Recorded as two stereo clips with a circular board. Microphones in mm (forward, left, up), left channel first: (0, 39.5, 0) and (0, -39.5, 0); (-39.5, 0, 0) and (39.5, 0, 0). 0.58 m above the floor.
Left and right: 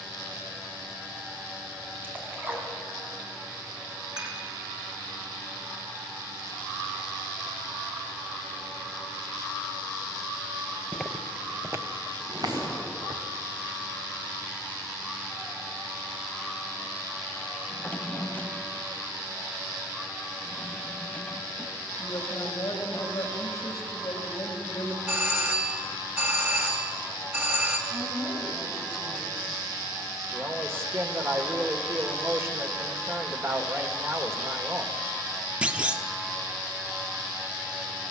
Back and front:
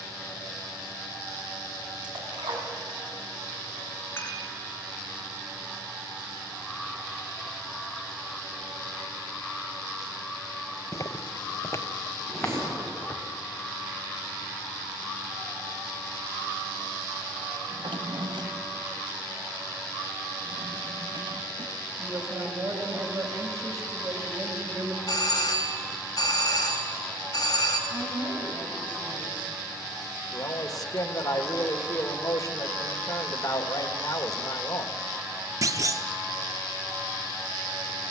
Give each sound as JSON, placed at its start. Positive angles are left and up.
{"t": 2.0, "sound": "a splash", "azimuth_deg": -25, "distance_m": 3.0}
{"t": 4.2, "sound": "dishes clattering", "azimuth_deg": -120, "distance_m": 5.0}
{"t": 10.9, "sound": "footsteps", "azimuth_deg": 165, "distance_m": 0.7}
{"t": 12.3, "sound": "a whoosh", "azimuth_deg": -55, "distance_m": 4.5}
{"t": 17.7, "sound": "a drawer", "azimuth_deg": 20, "distance_m": 1.0}
{"t": 22.0, "sound": "a woman speaking", "azimuth_deg": 45, "distance_m": 3.5}
{"t": 25.1, "sound": "a doorbell", "azimuth_deg": -150, "distance_m": 3.0}
{"t": 27.9, "sound": "a woman speaking", "azimuth_deg": -75, "distance_m": 6.5}
{"t": 30.3, "sound": "a man speaking", "azimuth_deg": -145, "distance_m": 1.6}
{"t": 35.6, "sound": "a clunk", "azimuth_deg": -20, "distance_m": 0.8}